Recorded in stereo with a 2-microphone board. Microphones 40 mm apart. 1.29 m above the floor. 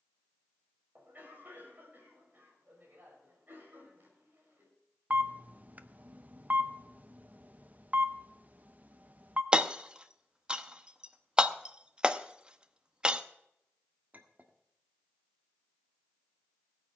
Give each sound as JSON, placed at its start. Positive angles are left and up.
{"t": 0.9, "sound": "a cough", "side_deg": -45, "distance_m": 5.5}
{"t": 5.1, "sound": "a camera shutter", "side_deg": -35, "distance_m": 0.7}
{"t": 9.5, "sound": "hammering", "side_deg": -20, "distance_m": 0.7}
{"t": 14.1, "sound": "a clink", "side_deg": -35, "distance_m": 1.5}